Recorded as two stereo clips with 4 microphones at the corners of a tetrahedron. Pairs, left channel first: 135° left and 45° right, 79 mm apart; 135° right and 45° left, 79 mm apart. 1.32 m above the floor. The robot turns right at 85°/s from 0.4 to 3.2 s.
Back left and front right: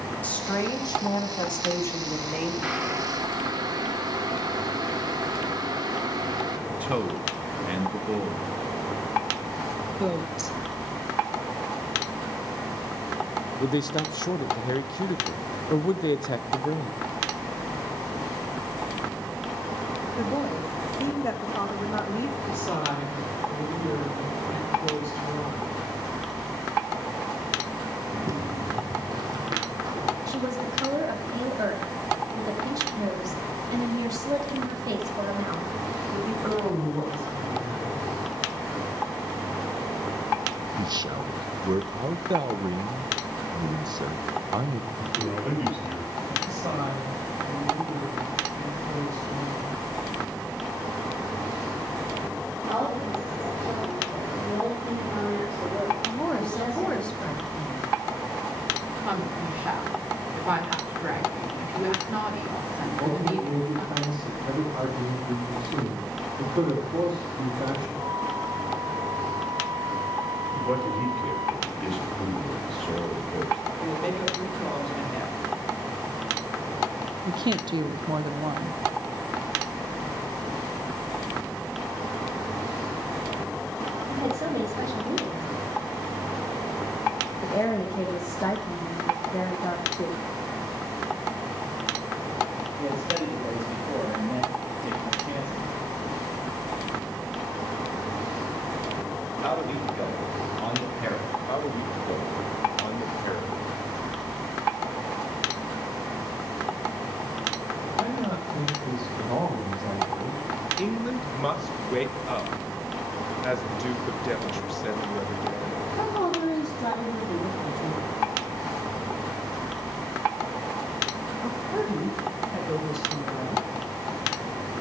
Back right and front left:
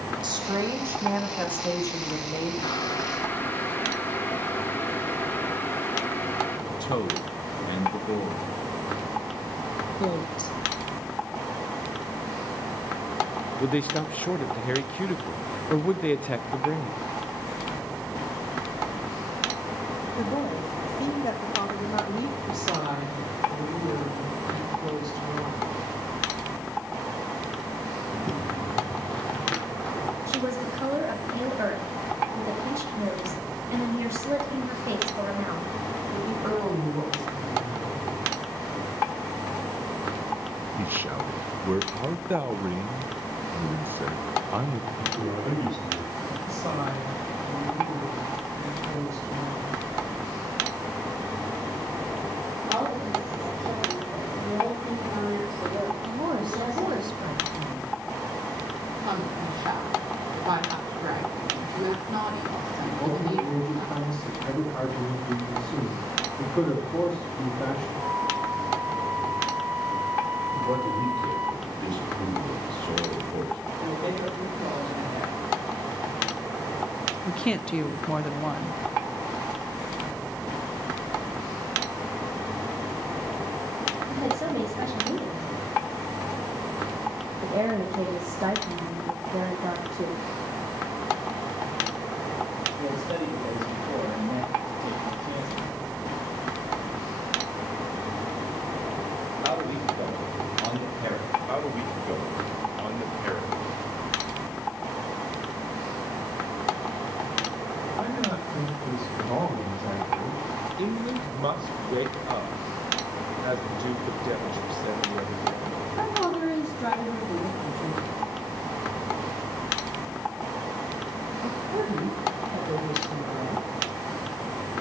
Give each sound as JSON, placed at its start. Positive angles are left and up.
{"t": 0.2, "sound": "a woman speaking", "azimuth_deg": 65, "distance_m": 2.0}
{"t": 2.6, "sound": "boiling", "azimuth_deg": -120, "distance_m": 1.1}
{"t": 6.7, "sound": "a man speaking", "azimuth_deg": -120, "distance_m": 1.5}
{"t": 10.0, "sound": "a woman speaking", "azimuth_deg": -130, "distance_m": 1.1}
{"t": 13.6, "sound": "a man speaking", "azimuth_deg": 155, "distance_m": 0.6}
{"t": 20.2, "sound": "a woman speaking", "azimuth_deg": -170, "distance_m": 1.5}
{"t": 22.5, "sound": "a woman speaking", "azimuth_deg": 60, "distance_m": 4.0}
{"t": 28.1, "sound": "footsteps", "azimuth_deg": -50, "distance_m": 1.6}
{"t": 30.3, "sound": "a woman speaking", "azimuth_deg": -5, "distance_m": 2.5}
{"t": 36.1, "sound": "a woman speaking", "azimuth_deg": 10, "distance_m": 6.0}
{"t": 40.8, "sound": "a man speaking", "azimuth_deg": -20, "distance_m": 0.7}
{"t": 45.0, "sound": "a man speaking", "azimuth_deg": 25, "distance_m": 4.5}
{"t": 46.4, "sound": "a woman speaking", "azimuth_deg": -5, "distance_m": 5.5}
{"t": 52.7, "sound": "a woman speaking", "azimuth_deg": 10, "distance_m": 4.0}
{"t": 56.0, "sound": "a woman speaking", "azimuth_deg": 60, "distance_m": 2.0}
{"t": 59.0, "sound": "a woman speaking", "azimuth_deg": 25, "distance_m": 3.5}
{"t": 62.8, "sound": "a man speaking", "azimuth_deg": -50, "distance_m": 3.0}
{"t": 68.0, "sound": "a flute", "azimuth_deg": -20, "distance_m": 1.0}
{"t": 70.5, "sound": "a man speaking", "azimuth_deg": 45, "distance_m": 5.0}
{"t": 73.8, "sound": "a man speaking", "azimuth_deg": 55, "distance_m": 3.0}
{"t": 77.2, "sound": "a woman speaking", "azimuth_deg": -55, "distance_m": 0.7}
{"t": 84.1, "sound": "a woman speaking", "azimuth_deg": 0, "distance_m": 4.5}
{"t": 87.4, "sound": "a woman speaking", "azimuth_deg": 80, "distance_m": 1.3}
{"t": 92.8, "sound": "a man speaking", "azimuth_deg": 20, "distance_m": 1.9}
{"t": 99.3, "sound": "a man speaking", "azimuth_deg": 45, "distance_m": 3.5}
{"t": 101.4, "sound": "a man speaking", "azimuth_deg": 115, "distance_m": 2.0}
{"t": 108.0, "sound": "a man speaking", "azimuth_deg": -10, "distance_m": 5.0}
{"t": 110.8, "sound": "a man speaking", "azimuth_deg": 45, "distance_m": 1.8}
{"t": 116.0, "sound": "a woman speaking", "azimuth_deg": 165, "distance_m": 2.0}
{"t": 121.4, "sound": "a woman speaking", "azimuth_deg": 35, "distance_m": 2.0}